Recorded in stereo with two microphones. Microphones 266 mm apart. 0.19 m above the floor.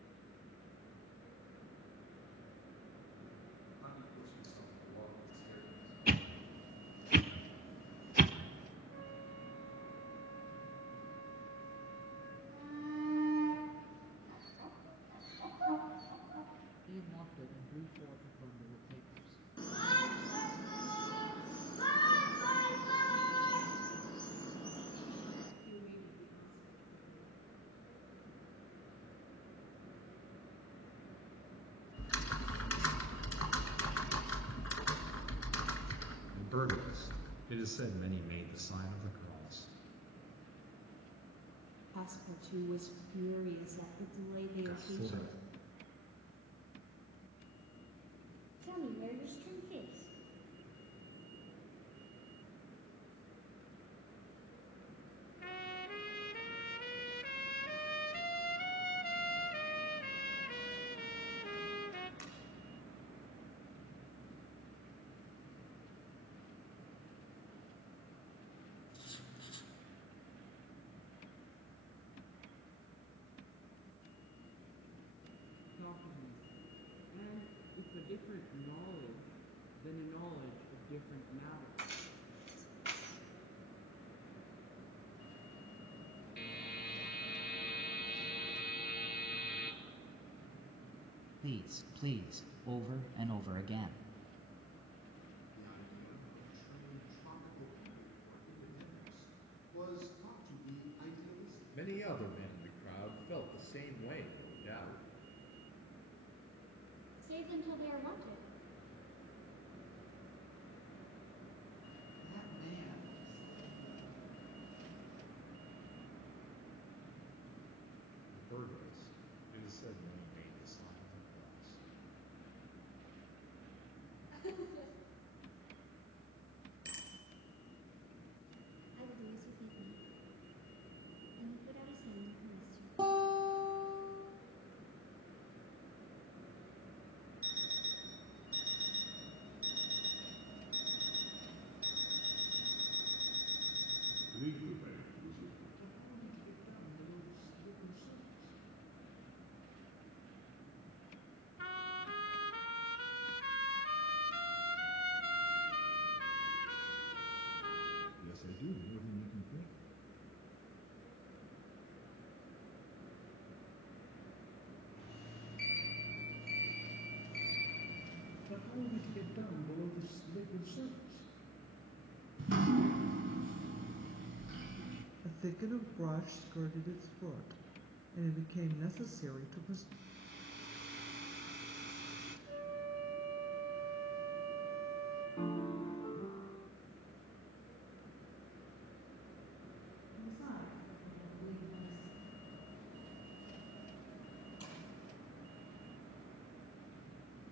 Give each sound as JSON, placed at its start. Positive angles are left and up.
{"t": 3.8, "sound": "a man speaking", "side_deg": 75, "distance_m": 9.0}
{"t": 6.1, "sound": "a whoosh", "side_deg": -35, "distance_m": 0.7}
{"t": 8.9, "sound": "a flute", "side_deg": -45, "distance_m": 1.9}
{"t": 12.5, "sound": "a shout", "side_deg": -35, "distance_m": 7.5}
{"t": 16.9, "sound": "a woman speaking", "side_deg": 0, "distance_m": 2.5}
{"t": 19.6, "sound": "a shout", "side_deg": 15, "distance_m": 2.5}
{"t": 25.6, "sound": "a woman speaking", "side_deg": 70, "distance_m": 3.5}
{"t": 32.0, "sound": "typing on a keyboard", "side_deg": 60, "distance_m": 1.8}
{"t": 36.3, "sound": "a man speaking", "side_deg": -45, "distance_m": 2.0}
{"t": 41.9, "sound": "a woman speaking", "side_deg": -70, "distance_m": 5.0}
{"t": 44.6, "sound": "a man speaking", "side_deg": -45, "distance_m": 2.0}
{"t": 48.6, "sound": "a woman speaking", "side_deg": -25, "distance_m": 5.0}
{"t": 55.4, "sound": "a trumpet", "side_deg": 35, "distance_m": 0.8}
{"t": 62.2, "sound": "a ringtone", "side_deg": -35, "distance_m": 5.0}
{"t": 68.9, "sound": "writing", "side_deg": 20, "distance_m": 1.7}
{"t": 75.8, "sound": "a man speaking", "side_deg": 40, "distance_m": 1.5}
{"t": 81.8, "sound": "keys jangling", "side_deg": -45, "distance_m": 1.2}
{"t": 86.4, "sound": "a buzzer", "side_deg": 35, "distance_m": 1.5}
{"t": 91.4, "sound": "a man speaking", "side_deg": -20, "distance_m": 1.1}
{"t": 95.5, "sound": "a man speaking", "side_deg": 70, "distance_m": 8.5}
{"t": 101.7, "sound": "a man speaking", "side_deg": 40, "distance_m": 3.0}
{"t": 107.2, "sound": "a woman speaking", "side_deg": -70, "distance_m": 5.5}
{"t": 112.2, "sound": "a woman speaking", "side_deg": 60, "distance_m": 7.0}
{"t": 118.3, "sound": "a man speaking", "side_deg": 35, "distance_m": 2.5}
{"t": 124.3, "sound": "laughter", "side_deg": 55, "distance_m": 3.5}
{"t": 126.8, "sound": "a bicycle bell", "side_deg": -40, "distance_m": 3.0}
{"t": 129.0, "sound": "a woman speaking", "side_deg": -50, "distance_m": 5.0}
{"t": 133.0, "sound": "a guitar", "side_deg": -15, "distance_m": 5.5}
{"t": 137.4, "sound": "an alarm clock", "side_deg": -50, "distance_m": 3.5}
{"t": 144.3, "sound": "a man speaking", "side_deg": -35, "distance_m": 6.5}
{"t": 145.8, "sound": "a man speaking", "side_deg": 70, "distance_m": 4.5}
{"t": 151.6, "sound": "a trumpet", "side_deg": 50, "distance_m": 0.7}
{"t": 158.2, "sound": "a man speaking", "side_deg": 45, "distance_m": 1.6}
{"t": 165.0, "sound": "a sliding door", "side_deg": 35, "distance_m": 9.5}
{"t": 168.5, "sound": "a man speaking", "side_deg": 30, "distance_m": 4.5}
{"t": 172.4, "sound": "dripping", "side_deg": -40, "distance_m": 1.0}
{"t": 175.2, "sound": "a woman speaking", "side_deg": -10, "distance_m": 2.5}
{"t": 179.9, "sound": "a hair dryer", "side_deg": -40, "distance_m": 1.5}
{"t": 182.5, "sound": "a flute", "side_deg": -35, "distance_m": 7.5}
{"t": 185.4, "sound": "a piano", "side_deg": 20, "distance_m": 0.8}
{"t": 190.2, "sound": "a woman speaking", "side_deg": 75, "distance_m": 9.0}
{"t": 194.6, "sound": "tapping", "side_deg": 55, "distance_m": 5.5}